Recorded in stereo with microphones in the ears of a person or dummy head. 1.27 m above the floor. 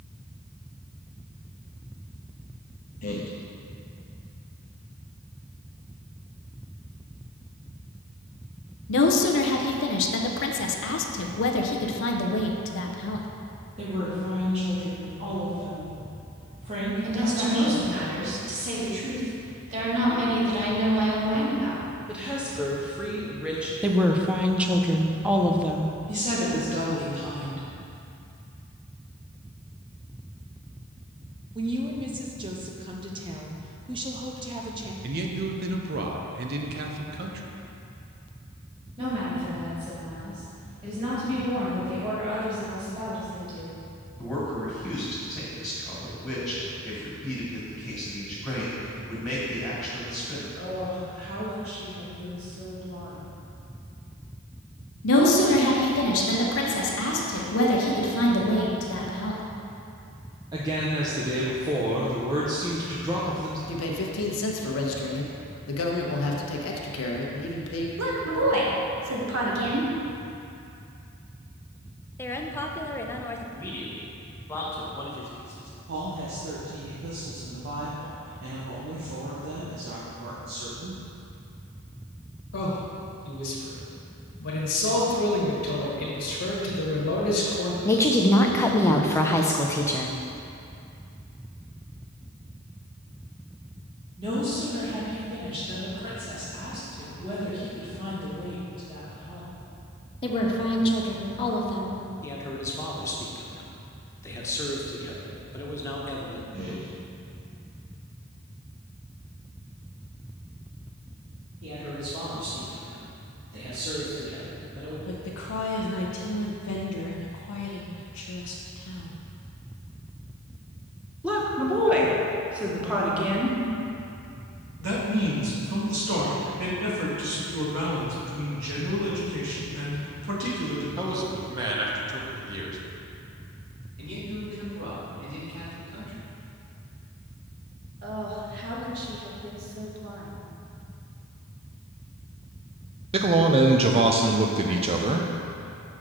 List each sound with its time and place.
3.0 s a man speaking: 45° left (ahead or behind), 0.9 m
8.9 s a woman speaking: 70° left (ahead or behind), 0.7 m
13.8 s a woman speaking: 35° right (ahead or behind), 2 m
17.0 s a woman speaking: 35° right (ahead or behind), 2 m
22.1 s a woman speaking: 5° right (ahead or behind), 0.7 m
23.8 s a woman speaking: 5° right (ahead or behind), 0.5 m
26.1 s a woman speaking: 35° right (ahead or behind), 1.5 m
31.6 s a woman speaking: 20° right (ahead or behind), 0.6 m
35.0 s a man speaking: 45° right (ahead or behind), 0.7 m
39.0 s a woman speaking: 30° right (ahead or behind), 2.5 m
44.2 s a man speaking: centre (ahead or behind), 2.5 m
50.6 s a woman speaking: 85° right, 2.5 m
55.0 s a woman speaking: 75° left (ahead or behind), 1.2 m
60.5 s a man speaking: 15° right (ahead or behind), 0.7 m
63.7 s a man speaking: 85° left, 1.0 m
68.0 s a woman speaking: 85° right, 1.3 m
72.2 s a woman speaking: 15° left (ahead or behind), 0.6 m
73.5 s a man speaking: 15° left (ahead or behind), 1.1 m
75.9 s a woman speaking: 60° right (ahead or behind), 1.0 m
82.5 s a man speaking: 70° left (ahead or behind), 1.4 m
87.8 s a woman speaking: 10° left (ahead or behind), 0.6 m
94.2 s a woman speaking: 25° right (ahead or behind), 2 m
100.2 s a woman speaking: 35° left (ahead or behind), 0.9 m
102.2 s a man speaking: 20° left (ahead or behind), 1.2 m
106.5 s a man speaking: 80° right, 1.7 m
111.6 s a man speaking: 85° right, 2.5 m
115.0 s a woman speaking: 75° left (ahead or behind), 0.7 m
121.2 s a woman speaking: 5° right (ahead or behind), 1.3 m
124.8 s a man speaking: 75° right (ahead or behind), 1.9 m
131.0 s a man speaking: 15° right (ahead or behind), 1.2 m
134.0 s a man speaking: 75° right (ahead or behind), 2.5 m
138.0 s a woman speaking: 50° right (ahead or behind), 1.6 m
143.1 s a man speaking: 30° right (ahead or behind), 0.5 m